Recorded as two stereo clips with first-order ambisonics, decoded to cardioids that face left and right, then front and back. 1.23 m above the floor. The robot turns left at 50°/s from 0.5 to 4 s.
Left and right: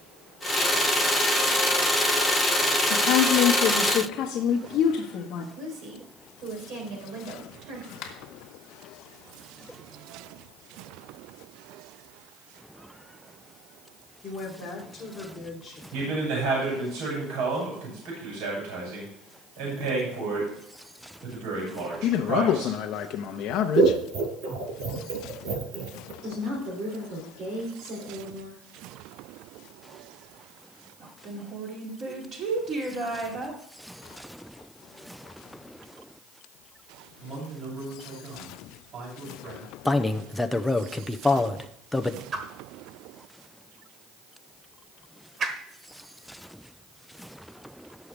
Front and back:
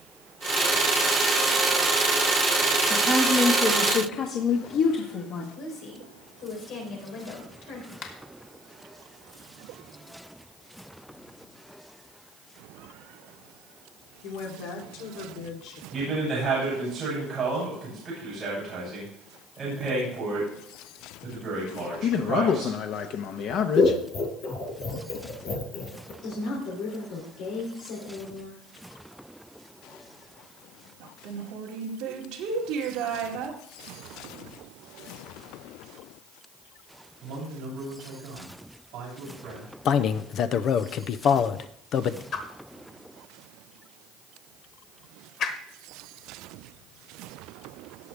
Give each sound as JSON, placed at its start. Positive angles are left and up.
{"t": 2.9, "sound": "a woman speaking", "azimuth_deg": 90, "distance_m": 1.8}
{"t": 5.6, "sound": "a woman speaking", "azimuth_deg": -45, "distance_m": 4.0}
{"t": 8.0, "sound": "a finger snap", "azimuth_deg": 45, "distance_m": 1.9}
{"t": 14.2, "sound": "a woman speaking", "azimuth_deg": 10, "distance_m": 3.5}
{"t": 15.9, "sound": "a man speaking", "azimuth_deg": -105, "distance_m": 7.0}
{"t": 22.0, "sound": "a man speaking", "azimuth_deg": 45, "distance_m": 0.9}
{"t": 23.5, "sound": "scissors", "azimuth_deg": -55, "distance_m": 2.5}
{"t": 26.2, "sound": "a woman speaking", "azimuth_deg": -40, "distance_m": 3.5}
{"t": 31.0, "sound": "a woman speaking", "azimuth_deg": -145, "distance_m": 3.0}
{"t": 37.2, "sound": "a man speaking", "azimuth_deg": -135, "distance_m": 8.0}
{"t": 39.9, "sound": "a man speaking", "azimuth_deg": 10, "distance_m": 0.6}
{"t": 42.3, "sound": "a whoosh", "azimuth_deg": -35, "distance_m": 1.2}